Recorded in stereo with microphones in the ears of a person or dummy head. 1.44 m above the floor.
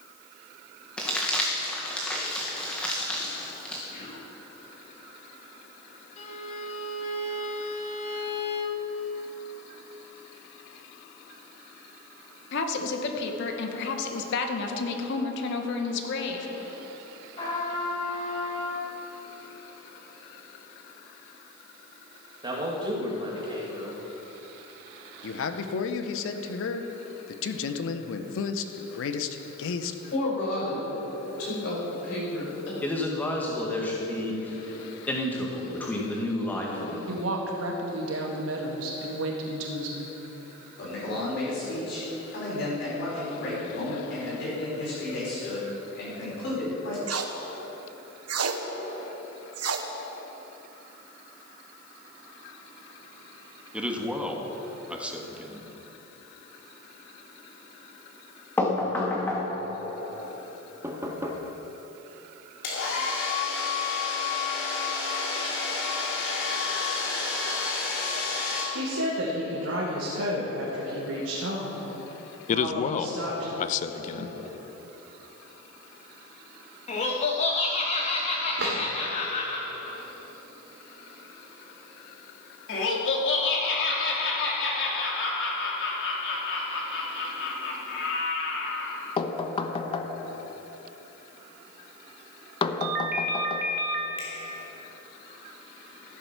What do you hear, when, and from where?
1.0 s crumpling: centre (ahead or behind), 1.7 m
3.9 s whispering: 40° left (ahead or behind), 1.1 m
6.2 s a violin: 40° left (ahead or behind), 1.4 m
12.5 s a woman speaking: 70° left (ahead or behind), 1.6 m
17.4 s a trumpet: 45° left (ahead or behind), 5 m
22.4 s a man speaking: 25° right (ahead or behind), 2.5 m
25.2 s a man speaking: 80° left, 0.9 m
30.1 s a woman speaking: 80° left, 5 m
32.8 s a man speaking: 10° left (ahead or behind), 1.8 m
37.1 s a woman speaking: 80° right, 1.7 m
40.8 s a man speaking: 60° left (ahead or behind), 5 m
47.1 s tape being pulled: 80° right, 1.0 m
53.7 s a man speaking: 5° right (ahead or behind), 1.6 m
58.6 s knocking: 10° left (ahead or behind), 2 m
60.8 s knocking: 15° right (ahead or behind), 1.7 m
62.6 s a hair dryer: 65° left (ahead or behind), 2.5 m
68.8 s a woman speaking: 70° right (ahead or behind), 1.8 m
72.5 s a man speaking: 45° left (ahead or behind), 0.6 m
76.9 s laughter: 35° left (ahead or behind), 2 m
78.6 s a drawer: 65° right (ahead or behind), 2 m
82.7 s laughter: 75° left (ahead or behind), 3.5 m
89.2 s knocking: 30° left (ahead or behind), 1.0 m
92.8 s a ringtone: 60° right (ahead or behind), 1.3 m
94.2 s a finger snap: 30° left (ahead or behind), 2.5 m